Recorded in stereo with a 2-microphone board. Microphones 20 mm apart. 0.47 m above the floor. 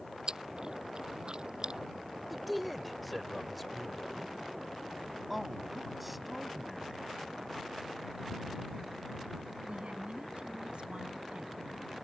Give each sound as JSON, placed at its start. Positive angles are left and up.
{"t": 0.3, "sound": "chewing", "side_deg": -50}
{"t": 2.3, "sound": "a man speaking", "side_deg": 0}
{"t": 5.3, "sound": "a man speaking", "side_deg": -5}
{"t": 9.6, "sound": "a woman speaking", "side_deg": -75}